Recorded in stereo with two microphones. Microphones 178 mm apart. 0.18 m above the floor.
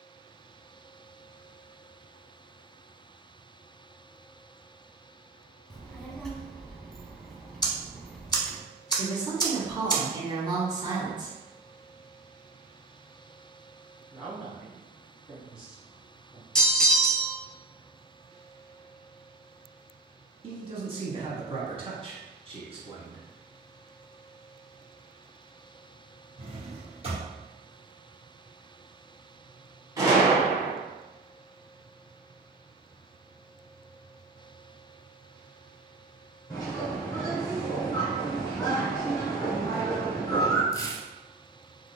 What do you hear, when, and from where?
5.7 s a child speaking: 5° left (ahead or behind), 0.6 m
7.6 s ticking: 25° left (ahead or behind), 0.7 m
9.0 s a woman speaking: 25° right (ahead or behind), 1.1 m
14.1 s a man speaking: 5° right (ahead or behind), 1.5 m
16.6 s a bell: 5° left (ahead or behind), 0.6 m
20.4 s a man speaking: 35° right (ahead or behind), 1.1 m
26.4 s a drawer: 35° right (ahead or behind), 1.6 m
30.0 s a gunshot: 20° right (ahead or behind), 1.5 m
36.5 s a bird: 20° left (ahead or behind), 1.4 m
40.7 s tearing paper: 20° left (ahead or behind), 0.5 m